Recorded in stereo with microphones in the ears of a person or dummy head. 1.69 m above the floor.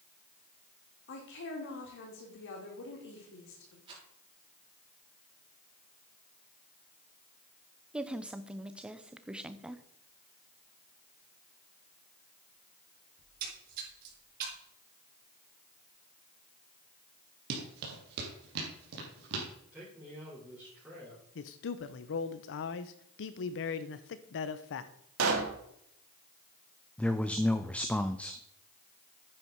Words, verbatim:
I care not, answered the other, what an atheist. Give him something, Mitya, said Grushenka. Take me out of this trap. It stupidly rolled its eyes, deeply buried in a thick bed of fat. There was no response.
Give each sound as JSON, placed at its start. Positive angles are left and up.
{"t": 1.1, "sound": "a woman speaking", "side_deg": 60, "distance_m": 3.5}
{"t": 3.9, "sound": "a rattle", "side_deg": -30, "distance_m": 4.5}
{"t": 7.9, "sound": "a woman speaking", "side_deg": -5, "distance_m": 0.8}
{"t": 13.2, "sound": "a splash", "side_deg": -55, "distance_m": 4.0}
{"t": 17.5, "sound": "running footsteps", "side_deg": -55, "distance_m": 3.0}
{"t": 19.7, "sound": "a man speaking", "side_deg": -15, "distance_m": 5.5}
{"t": 21.4, "sound": "a man speaking", "side_deg": 55, "distance_m": 0.9}
{"t": 25.2, "sound": "a pop", "side_deg": -85, "distance_m": 1.9}
{"t": 27.0, "sound": "a man speaking", "side_deg": 5, "distance_m": 0.6}